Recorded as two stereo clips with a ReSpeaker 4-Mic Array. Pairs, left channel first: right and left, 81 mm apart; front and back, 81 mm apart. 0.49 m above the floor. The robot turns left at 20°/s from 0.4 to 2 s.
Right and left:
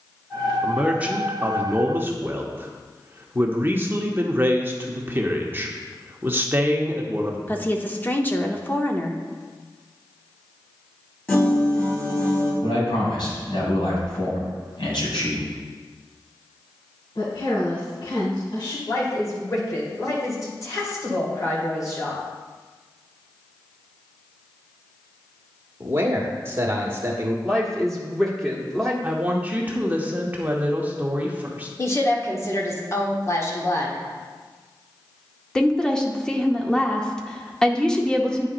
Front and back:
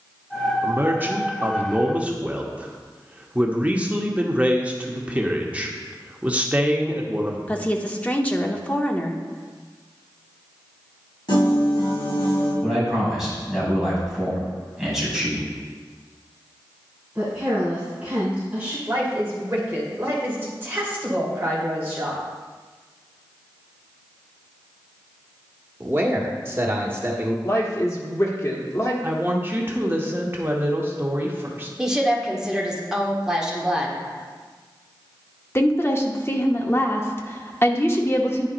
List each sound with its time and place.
0.6 s a man speaking: 150° left, 0.8 m; by 7.4 s 125° left, 0.8 m
7.5 s a woman speaking: 55° right, 0.8 m
11.3 s a piano: 25° right, 4 m
12.6 s a man speaking: 95° right, 3.5 m
17.1 s a woman speaking: 105° right, 3 m
18.9 s a woman speaking: 125° right, 2 m
25.8 s a man speaking: 135° left, 1.4 m
27.4 s a woman speaking: 5° right, 1.2 m
29.0 s a woman speaking: 145° left, 1.0 m
31.8 s a woman speaking: 105° right, 1.2 m
35.5 s a woman speaking: 20° right, 0.9 m